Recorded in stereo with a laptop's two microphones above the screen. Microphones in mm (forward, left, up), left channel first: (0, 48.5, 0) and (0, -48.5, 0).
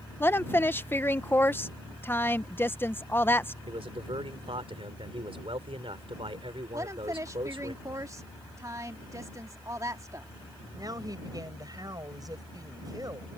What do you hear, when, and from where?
0.2 s a woman speaking: 20° left (ahead or behind)
3.7 s a man speaking: 70° right (ahead or behind)
6.7 s a woman speaking: 35° right (ahead or behind)
10.8 s a woman speaking: 40° right (ahead or behind)